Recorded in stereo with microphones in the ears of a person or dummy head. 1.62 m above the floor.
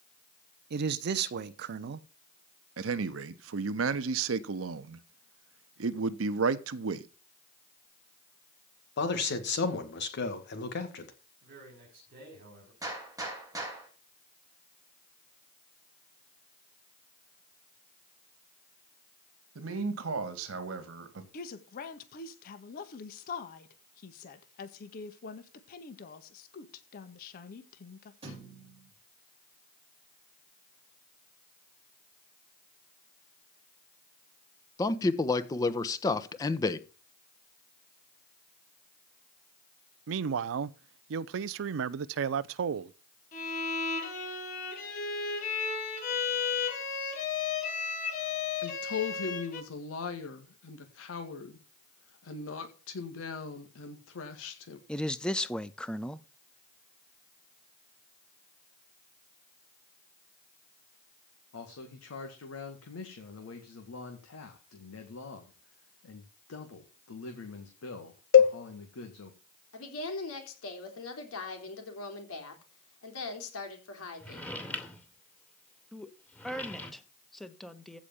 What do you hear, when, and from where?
0.7 s a man speaking: 55° right (ahead or behind), 0.9 m
2.8 s a man speaking: 85° right, 1.1 m
9.0 s a man speaking: 65° left (ahead or behind), 2.0 m
11.4 s a man speaking: 45° right (ahead or behind), 5 m
12.8 s a gunshot: 15° right (ahead or behind), 3 m
19.6 s a man speaking: 80° right, 1.9 m
21.3 s a woman speaking: 50° left (ahead or behind), 1.4 m
28.2 s a thud: 25° right (ahead or behind), 6 m
34.8 s a man speaking: 15° left (ahead or behind), 1.2 m
40.1 s a man speaking: 65° right (ahead or behind), 0.7 m
43.3 s a violin: 45° left (ahead or behind), 8 m
48.6 s a woman speaking: 80° left, 1.9 m
54.9 s a man speaking: 5° left (ahead or behind), 0.5 m
61.5 s a man speaking: 85° left, 2 m
68.3 s a cowbell: 75° left (ahead or behind), 1.0 m
69.7 s a woman speaking: 80° left, 3.5 m
74.2 s a drawer: 5° left (ahead or behind), 2.5 m
75.9 s a woman speaking: centre (ahead or behind), 1.3 m